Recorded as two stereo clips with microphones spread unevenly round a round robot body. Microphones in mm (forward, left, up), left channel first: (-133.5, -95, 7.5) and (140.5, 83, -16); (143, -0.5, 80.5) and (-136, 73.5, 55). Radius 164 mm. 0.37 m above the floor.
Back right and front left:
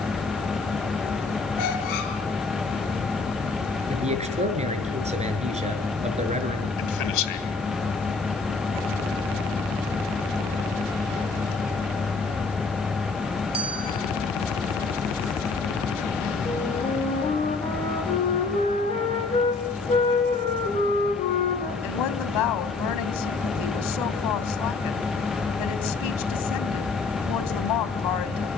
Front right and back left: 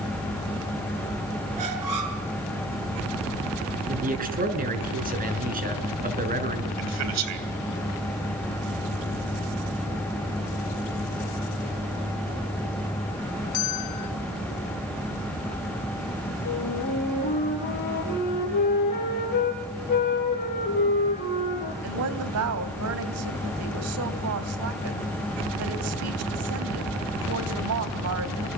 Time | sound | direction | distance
1.6 | a squeak | straight behind | 4.5 m
3.9 | a man speaking | 105° left | 5 m
6.8 | a man speaking | straight behind | 3 m
13.5 | a bell | 40° right | 3.5 m
16.4 | a flute | 75° right | 6.5 m
21.8 | a woman speaking | 165° right | 2.5 m